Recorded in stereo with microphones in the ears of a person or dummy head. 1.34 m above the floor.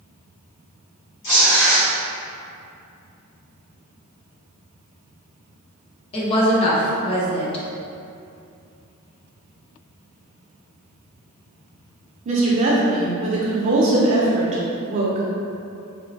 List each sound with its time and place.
1.2 s tearing paper: 60° left (ahead or behind), 1.4 m
6.1 s a woman speaking: 35° left (ahead or behind), 0.8 m
12.2 s a woman speaking: 40° right (ahead or behind), 0.7 m